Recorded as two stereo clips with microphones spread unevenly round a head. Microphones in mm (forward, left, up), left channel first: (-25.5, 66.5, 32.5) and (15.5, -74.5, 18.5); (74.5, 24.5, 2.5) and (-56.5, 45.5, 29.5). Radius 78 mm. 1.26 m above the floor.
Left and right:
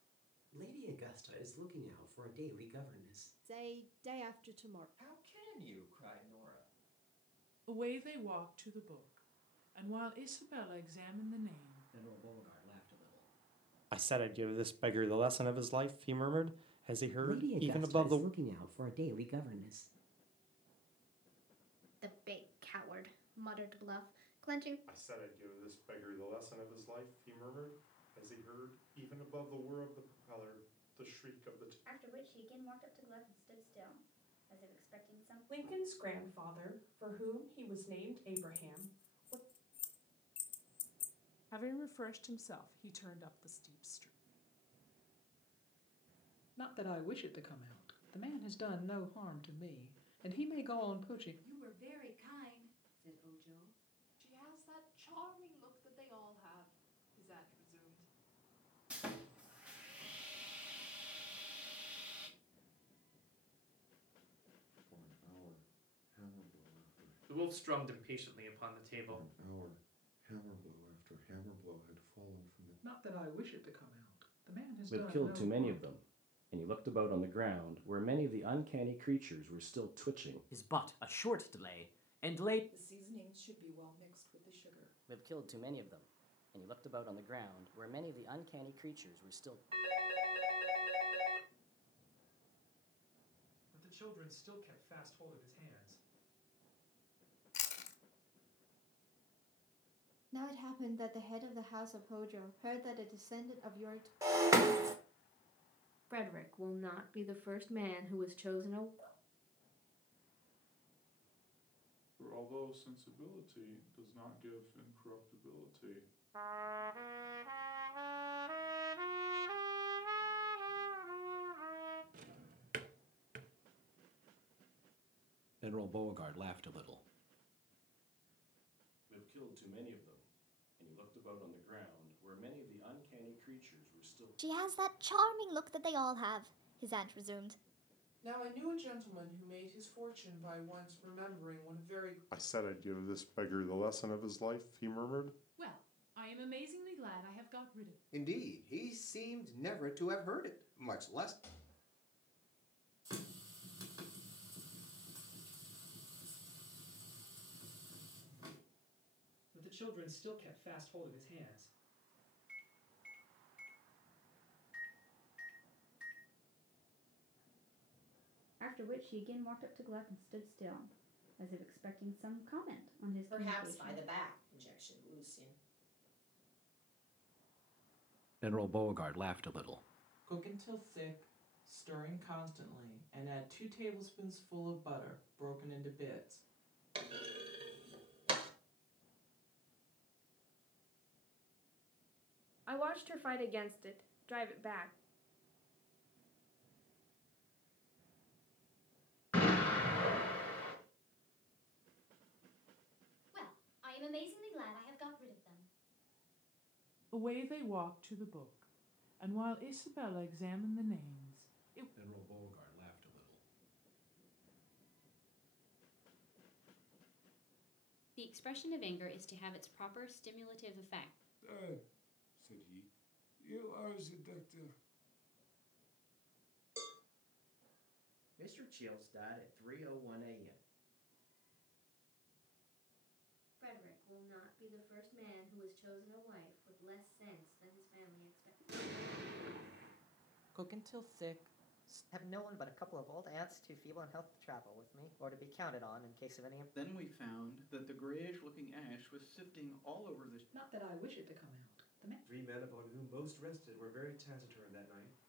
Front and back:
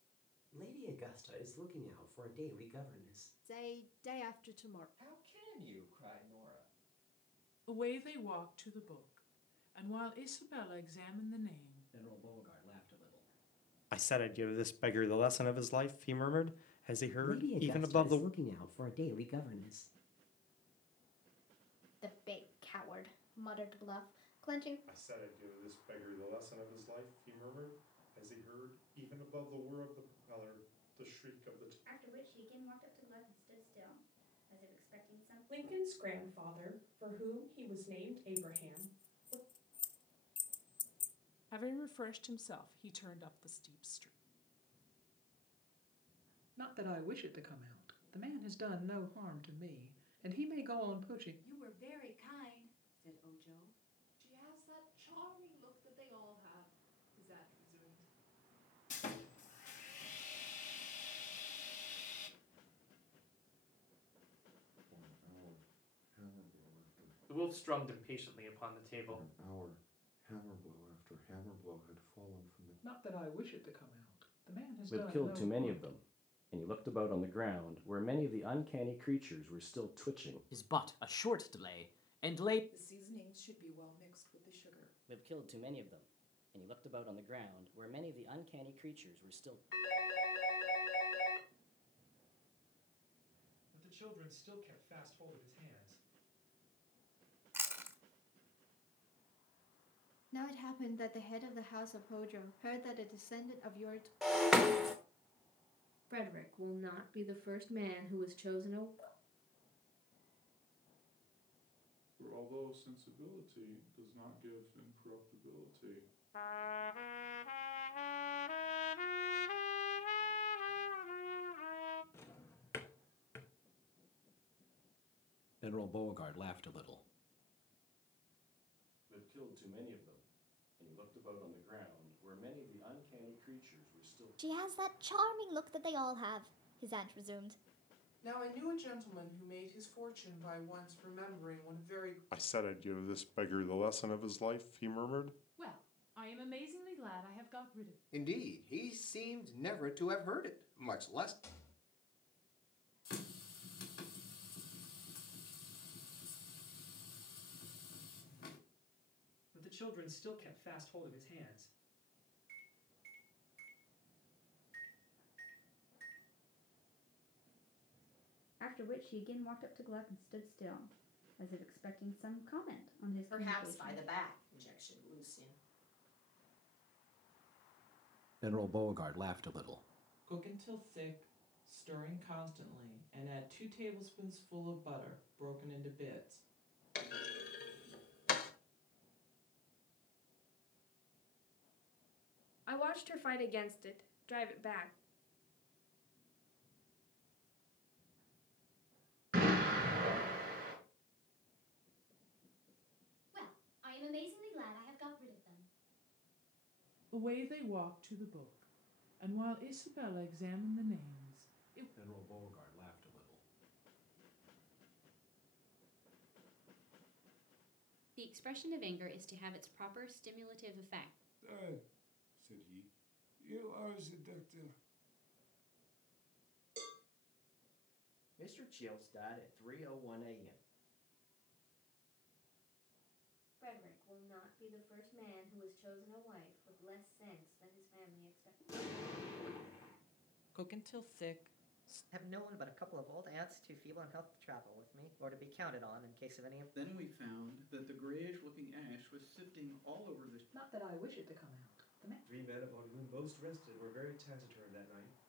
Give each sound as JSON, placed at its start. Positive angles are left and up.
{"t": 0.5, "sound": "a woman speaking", "azimuth_deg": -95, "distance_m": 3.0}
{"t": 3.5, "sound": "a woman speaking", "azimuth_deg": -25, "distance_m": 0.6}
{"t": 5.0, "sound": "a woman speaking", "azimuth_deg": -130, "distance_m": 4.0}
{"t": 7.7, "sound": "a woman speaking", "azimuth_deg": -35, "distance_m": 1.3}
{"t": 11.9, "sound": "a man speaking", "azimuth_deg": -35, "distance_m": 1.9}
{"t": 13.9, "sound": "a man speaking", "azimuth_deg": -20, "distance_m": 0.7}
{"t": 17.2, "sound": "a woman speaking", "azimuth_deg": -40, "distance_m": 0.6}
{"t": 22.0, "sound": "a woman speaking", "azimuth_deg": -65, "distance_m": 1.4}
{"t": 24.9, "sound": "a man speaking", "azimuth_deg": -155, "distance_m": 3.5}
{"t": 31.9, "sound": "a woman speaking", "azimuth_deg": -155, "distance_m": 5.0}
{"t": 35.5, "sound": "a woman speaking", "azimuth_deg": -140, "distance_m": 4.5}
{"t": 38.4, "sound": "keys jangling", "azimuth_deg": 50, "distance_m": 0.7}
{"t": 41.5, "sound": "a woman speaking", "azimuth_deg": 35, "distance_m": 0.8}
{"t": 46.6, "sound": "a woman speaking", "azimuth_deg": 160, "distance_m": 1.3}
{"t": 51.4, "sound": "a woman speaking", "azimuth_deg": -40, "distance_m": 2.5}
{"t": 54.2, "sound": "a woman speaking", "azimuth_deg": -160, "distance_m": 4.0}
{"t": 58.9, "sound": "sawing", "azimuth_deg": 5, "distance_m": 1.6}
{"t": 64.9, "sound": "a man speaking", "azimuth_deg": 175, "distance_m": 1.9}
{"t": 67.3, "sound": "a man speaking", "azimuth_deg": -90, "distance_m": 2.5}
{"t": 69.1, "sound": "a man speaking", "azimuth_deg": -90, "distance_m": 2.0}
{"t": 72.8, "sound": "a woman speaking", "azimuth_deg": -70, "distance_m": 2.5}
{"t": 74.9, "sound": "a man speaking", "azimuth_deg": -95, "distance_m": 0.7}
{"t": 80.5, "sound": "a man speaking", "azimuth_deg": 30, "distance_m": 0.8}
{"t": 82.7, "sound": "a woman speaking", "azimuth_deg": -20, "distance_m": 3.0}
{"t": 85.1, "sound": "a man speaking", "azimuth_deg": -135, "distance_m": 0.8}
{"t": 89.7, "sound": "a phone ringing", "azimuth_deg": -20, "distance_m": 5.5}
{"t": 93.7, "sound": "a man speaking", "azimuth_deg": -145, "distance_m": 6.0}
{"t": 97.5, "sound": "chewing", "azimuth_deg": 115, "distance_m": 1.2}
{"t": 100.3, "sound": "a woman speaking", "azimuth_deg": -5, "distance_m": 1.5}
{"t": 104.2, "sound": "breaking glass", "azimuth_deg": -130, "distance_m": 0.9}
{"t": 106.1, "sound": "a woman speaking", "azimuth_deg": -155, "distance_m": 1.3}
{"t": 109.0, "sound": "dripping", "azimuth_deg": -20, "distance_m": 5.5}
{"t": 112.2, "sound": "a man speaking", "azimuth_deg": -160, "distance_m": 3.0}
{"t": 116.3, "sound": "a trumpet", "azimuth_deg": -15, "distance_m": 0.5}
{"t": 122.1, "sound": "a drawer", "azimuth_deg": -90, "distance_m": 0.6}
{"t": 125.6, "sound": "a man speaking", "azimuth_deg": -35, "distance_m": 0.8}
{"t": 129.1, "sound": "a man speaking", "azimuth_deg": -125, "distance_m": 3.0}
{"t": 134.4, "sound": "a woman speaking", "azimuth_deg": -125, "distance_m": 0.5}
{"t": 138.2, "sound": "a woman speaking", "azimuth_deg": -25, "distance_m": 5.0}
{"t": 142.3, "sound": "a man speaking", "azimuth_deg": 40, "distance_m": 0.8}
{"t": 145.6, "sound": "a woman speaking", "azimuth_deg": -100, "distance_m": 1.1}
{"t": 148.1, "sound": "a man speaking", "azimuth_deg": 35, "distance_m": 1.2}
{"t": 151.4, "sound": "a rattle", "azimuth_deg": 65, "distance_m": 1.1}
{"t": 153.1, "sound": "a running tap", "azimuth_deg": -5, "distance_m": 3.0}
{"t": 159.5, "sound": "a man speaking", "azimuth_deg": -25, "distance_m": 6.0}
{"t": 162.5, "sound": "a microwave", "azimuth_deg": -160, "distance_m": 1.9}
{"t": 164.7, "sound": "a microwave", "azimuth_deg": -155, "distance_m": 2.0}
{"t": 168.6, "sound": "a woman speaking", "azimuth_deg": -30, "distance_m": 0.9}
{"t": 173.3, "sound": "a woman speaking", "azimuth_deg": -25, "distance_m": 4.5}
{"t": 178.4, "sound": "a man speaking", "azimuth_deg": -135, "distance_m": 0.6}
{"t": 180.3, "sound": "a woman speaking", "azimuth_deg": -145, "distance_m": 3.5}
{"t": 186.9, "sound": "a clunk", "azimuth_deg": -20, "distance_m": 1.3}
{"t": 192.7, "sound": "a woman speaking", "azimuth_deg": 5, "distance_m": 1.2}
{"t": 199.3, "sound": "an explosion", "azimuth_deg": -175, "distance_m": 4.5}
{"t": 203.3, "sound": "a woman speaking", "azimuth_deg": -160, "distance_m": 5.0}
{"t": 207.1, "sound": "a woman speaking", "azimuth_deg": -155, "distance_m": 0.7}
{"t": 212.0, "sound": "a man speaking", "azimuth_deg": -80, "distance_m": 2.0}
{"t": 218.2, "sound": "a woman speaking", "azimuth_deg": 150, "distance_m": 1.1}
{"t": 221.4, "sound": "a man speaking", "azimuth_deg": 145, "distance_m": 1.5}
{"t": 226.8, "sound": "a cowbell", "azimuth_deg": -150, "distance_m": 2.5}
{"t": 228.4, "sound": "a man speaking", "azimuth_deg": -60, "distance_m": 2.5}
{"t": 233.6, "sound": "a woman speaking", "azimuth_deg": -85, "distance_m": 3.0}
{"t": 238.6, "sound": "an explosion", "azimuth_deg": -75, "distance_m": 2.0}
{"t": 240.6, "sound": "a woman speaking", "azimuth_deg": -10, "distance_m": 0.7}
{"t": 242.1, "sound": "a man speaking", "azimuth_deg": 175, "distance_m": 0.9}
{"t": 246.8, "sound": "a man speaking", "azimuth_deg": -170, "distance_m": 1.9}
{"t": 250.5, "sound": "a woman speaking", "azimuth_deg": -120, "distance_m": 2.5}
{"t": 252.3, "sound": "a man speaking", "azimuth_deg": -150, "distance_m": 3.5}